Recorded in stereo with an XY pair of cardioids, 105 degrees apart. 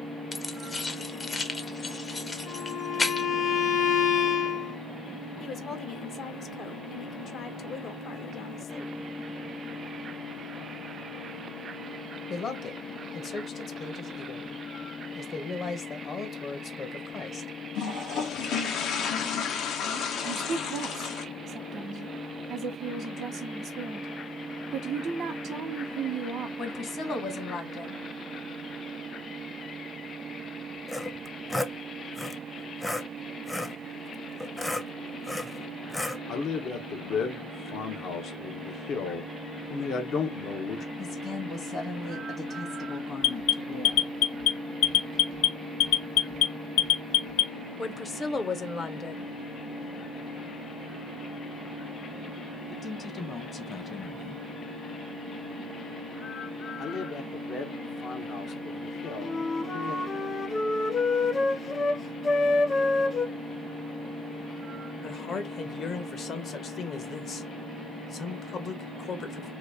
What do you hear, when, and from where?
0.3 s keys jangling: 25° left, 0.6 m
2.5 s a violin: 60° left, 1.4 m
5.4 s a woman speaking: 60° left, 0.9 m
12.3 s a man speaking: 50° left, 1.0 m
17.8 s a toilet flushing: 70° left, 0.7 m
20.2 s a woman speaking: 55° right, 0.8 m
26.6 s a woman speaking: 50° left, 1.5 m
30.9 s sawing: 10° left, 0.6 m
36.3 s a man speaking: 65° left, 0.8 m
41.0 s a woman speaking: 40° left, 1.2 m
43.2 s an alarm: 65° left, 0.9 m
47.8 s a woman speaking: 35° left, 0.6 m
52.7 s a man speaking: 30° left, 1.0 m
56.8 s a man speaking: 65° left, 0.9 m
59.0 s a flute: 30° left, 0.7 m
65.0 s a man speaking: 55° left, 1.0 m